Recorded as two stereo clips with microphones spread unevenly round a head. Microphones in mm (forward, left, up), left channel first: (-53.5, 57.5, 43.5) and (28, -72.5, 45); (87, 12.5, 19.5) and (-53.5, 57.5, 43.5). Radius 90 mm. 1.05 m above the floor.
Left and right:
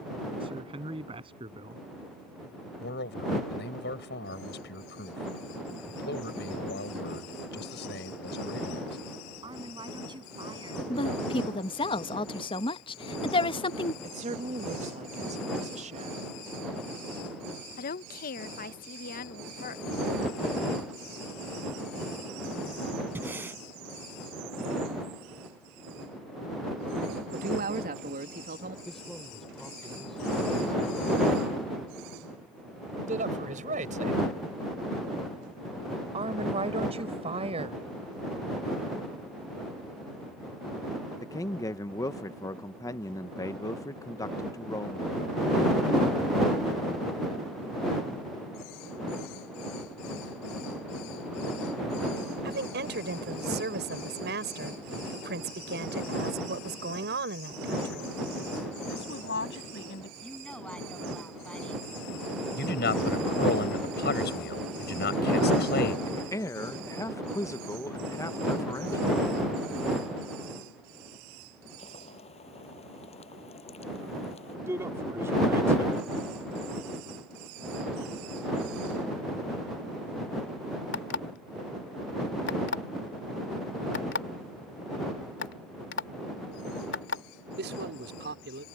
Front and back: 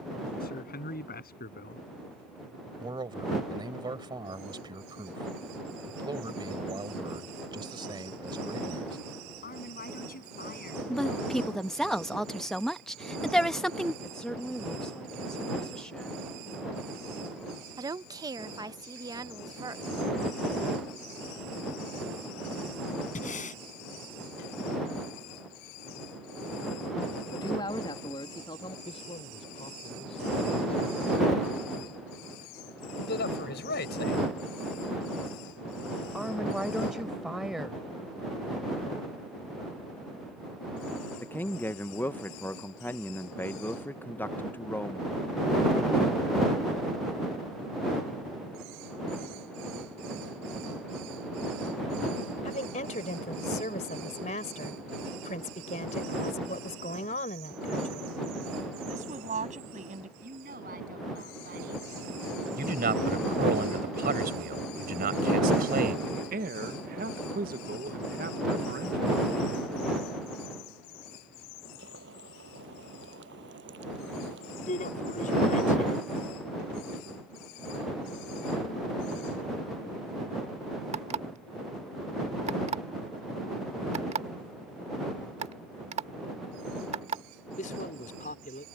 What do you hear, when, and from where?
0.4 s a man speaking: straight ahead
2.8 s a man speaking: 100° left
9.4 s a woman speaking: 5° left
10.9 s a woman speaking: 65° left
14.0 s a woman speaking: 100° right
17.8 s a woman speaking: 95° left
23.1 s breathing: 20° left
27.3 s a man speaking: 80° right
28.9 s a man speaking: 35° left
33.1 s a man speaking: 10° right
36.1 s a woman speaking: 110° right
41.2 s a man speaking: 55° left
52.5 s a woman speaking: 70° right
58.9 s a woman speaking: 125° left
60.2 s a woman speaking: 155° right
62.6 s a man speaking: 140° left
66.0 s a man speaking: 170° right
71.8 s boiling: 175° left
74.7 s a man speaking: 15° left
80.9 s an alarm clock: 120° left
87.6 s a man speaking: 65° right